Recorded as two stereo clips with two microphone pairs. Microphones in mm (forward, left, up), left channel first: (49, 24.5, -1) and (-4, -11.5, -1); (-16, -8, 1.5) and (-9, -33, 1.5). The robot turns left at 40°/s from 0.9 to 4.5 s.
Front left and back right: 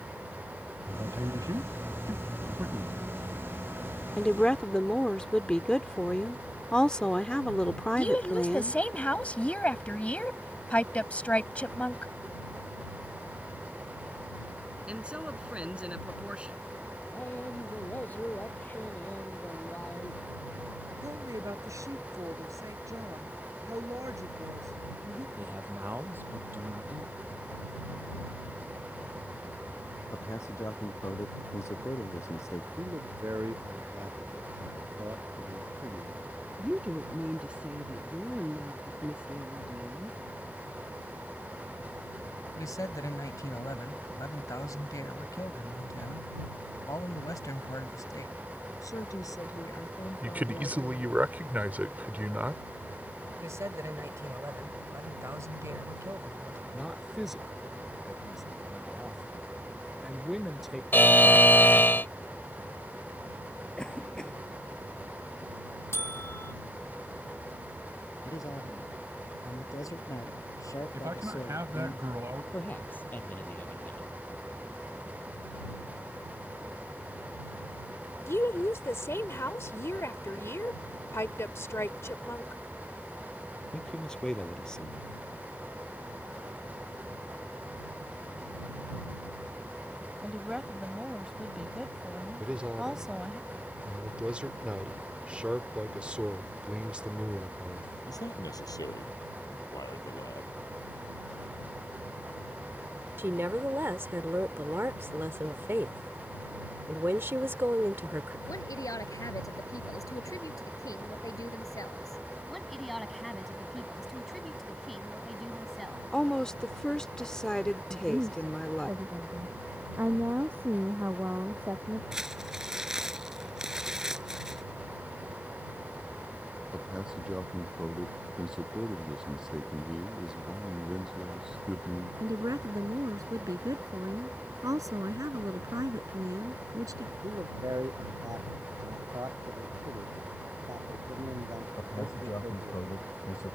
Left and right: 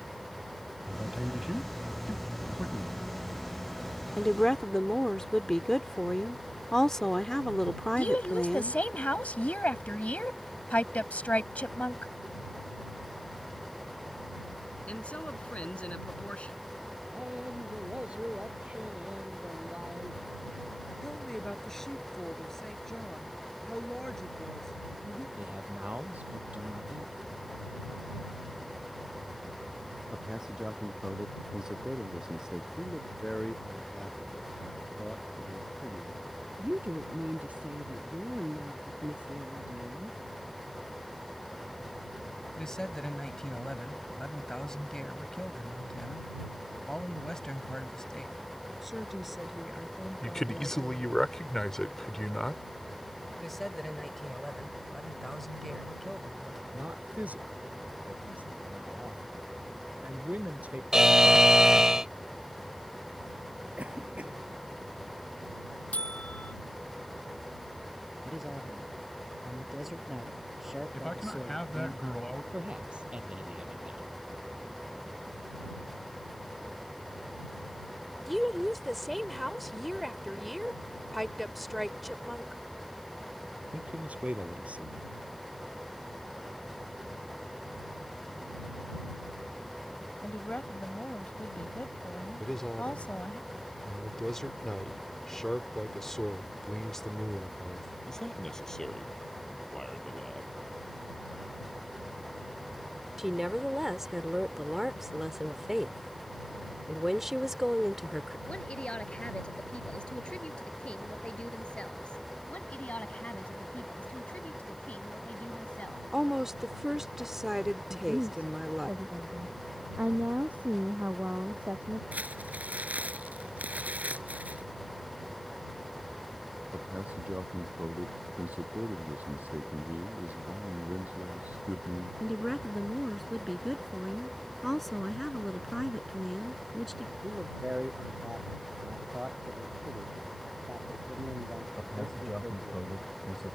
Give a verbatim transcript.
And a breath of the moors would be good for you. Also, I have a little private plan. You use the same house year after year? Piped up Striped Chipmunk. And so have friends in a proportion. And the resurrection and the life. Tell me about the sheepfold of Saint John. How large it was. They have mouths, but do not eat. A passage often quoted was a Beethoven's. They do look very unhappy. I thought it was pretty. You don't mean to say that you're in love with Miss Lady? It is said that in nineteen eleven, eleven thousand deer were killed in one town, all in the western part of the state. Sure do say here. You could easily recognize it, could you not? It is said that in nineteen eleven, eleven thousand deer were killed in one town. Not physically, but physically not. And women take... What is all that? On the desert night, sharp if I cannot have that girl, I would perhaps admit the other night. You use the same house year after year? Piped up Striped Chipmunk. We couldn't wait a little sooner. And a breath of the moors would be good for you. It is all also I on the desert night, sharp like a sword, gleams the moon upon it. It's not necessary, inquired the lad. She nevertheless had learnt the lark's lesson of faith. And when she was going into her... One idiotic habit of the people is to attribute to the king what they do themselves. One idiotic habit of the people is to attribute to the king what they do themselves. Almost the first decided taste mm-hmm. in my life. I now see how well Stephanie... A passage often quoted in support of this mistaken view is Warren Winslow's Scribbling. And a breath of the moors would be good for you. Also, I have a little private plan, which to... You look very unhappy. I thought that it could have. A passage often quoted in support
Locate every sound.
0.9 s a man speaking: 125° right; by 2.9 s 150° left
4.2 s a woman speaking: 90° left; by 9.0 s 75° left
8.0 s a woman speaking: 100° left
14.9 s a man speaking: 140° left
17.1 s a man speaking: 30° right
21.0 s a woman speaking: straight behind
25.4 s a man speaking: 90° right
30.1 s a man speaking: 10° right
32.8 s a man speaking: 175° left
36.6 s a woman speaking: 75° right
42.5 s a man speaking: 40° left
48.8 s a woman speaking: 10° left
50.2 s a man speaking: 170° left
53.4 s a man speaking: 170° right
56.7 s a man speaking: 60° right
60.9 s a buzzer: 15° right
63.8 s a cough: 45° right
65.9 s a buzzer: 80° left
68.2 s a man speaking: 10° left
70.9 s a man speaking: 175° right
72.5 s a man speaking: 25° right
78.3 s a woman speaking: 15° left
83.7 s a man speaking: 45° right
90.2 s a woman speaking: 135° left
92.4 s a man speaking: 170° left
98.1 s a man speaking: 35° left
103.2 s a woman speaking: 135° right
108.5 s a woman speaking: 60° left
112.5 s a woman speaking: 125° left
116.1 s a woman speaking: 25° right
117.9 s a woman speaking: 85° right
122.1 s crumpling: 65° right
126.7 s a man speaking: 70° right
132.2 s a woman speaking: 170° right
137.2 s a man speaking: 130° right
141.8 s a man speaking: 25° left